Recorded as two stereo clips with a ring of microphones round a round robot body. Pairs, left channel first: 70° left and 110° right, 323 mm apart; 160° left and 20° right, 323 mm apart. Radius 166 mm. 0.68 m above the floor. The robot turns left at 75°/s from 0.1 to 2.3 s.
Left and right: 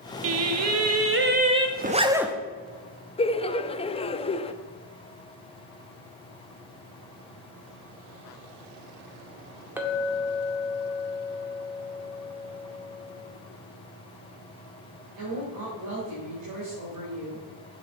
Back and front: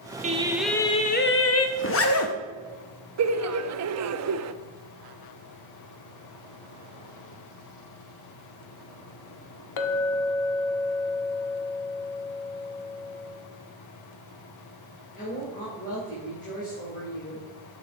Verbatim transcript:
I will not well rejoice over you.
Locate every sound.
0.2 s singing: 80° right, 1.0 m; by 1.7 s 170° left, 1.0 m
1.8 s a zipper: 160° right, 0.8 m; by 2.3 s 160° left, 0.8 m
3.2 s laughter: straight ahead, 0.7 m
9.8 s a clink: 165° left, 1.3 m
15.2 s a woman speaking: 135° right, 3.5 m